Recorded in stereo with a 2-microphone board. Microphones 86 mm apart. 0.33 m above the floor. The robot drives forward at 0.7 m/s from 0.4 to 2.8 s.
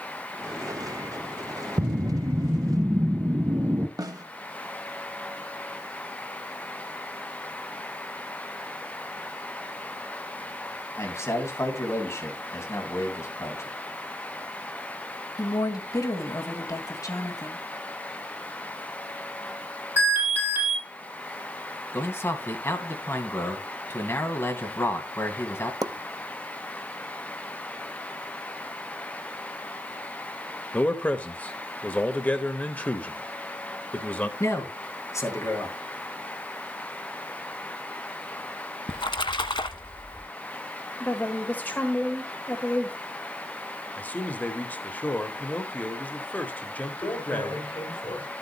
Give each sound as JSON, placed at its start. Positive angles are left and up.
{"t": 1.8, "sound": "a whoosh", "side_deg": -50, "distance_m": 0.6}
{"t": 4.0, "sound": "a snare drum", "side_deg": -45, "distance_m": 0.9}
{"t": 11.0, "sound": "a man speaking", "side_deg": 35, "distance_m": 3.0}
{"t": 15.4, "sound": "a woman speaking", "side_deg": 45, "distance_m": 2.0}
{"t": 20.0, "sound": "an alarm", "side_deg": -20, "distance_m": 7.5}
{"t": 21.9, "sound": "a man speaking", "side_deg": 30, "distance_m": 2.0}
{"t": 25.8, "sound": "a pop", "side_deg": -45, "distance_m": 0.6}
{"t": 30.7, "sound": "a man speaking", "side_deg": 20, "distance_m": 0.9}
{"t": 34.4, "sound": "a man speaking", "side_deg": 35, "distance_m": 3.0}
{"t": 38.9, "sound": "a splash", "side_deg": 70, "distance_m": 1.1}
{"t": 41.0, "sound": "a woman speaking", "side_deg": 20, "distance_m": 1.2}
{"t": 44.0, "sound": "a man speaking", "side_deg": 20, "distance_m": 1.1}
{"t": 47.0, "sound": "a woman speaking", "side_deg": 70, "distance_m": 4.0}